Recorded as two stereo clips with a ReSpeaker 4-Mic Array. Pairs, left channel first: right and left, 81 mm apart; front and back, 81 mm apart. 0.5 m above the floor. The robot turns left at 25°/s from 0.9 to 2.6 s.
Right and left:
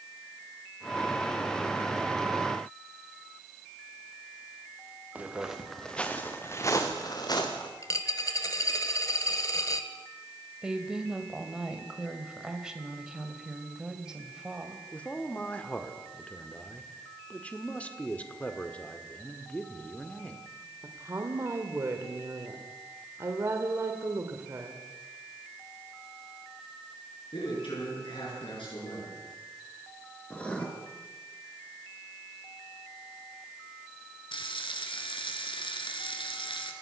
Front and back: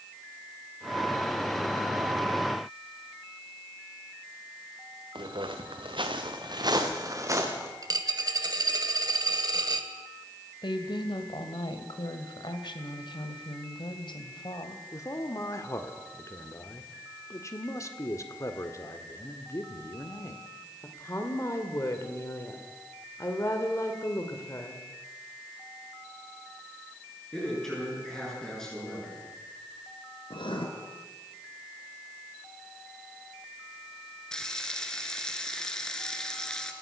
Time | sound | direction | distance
5.2 | footsteps | 160° left | 2.5 m
7.8 | a dropped coin | 140° right | 1.3 m
10.6 | a woman speaking | 10° left | 2.5 m
14.9 | a man speaking | 25° right | 1.7 m
20.8 | a woman speaking | 45° left | 2 m
27.3 | a man speaking | 85° right | 7 m
30.3 | writing | 15° right | 3 m
34.3 | frying | 80° right | 2 m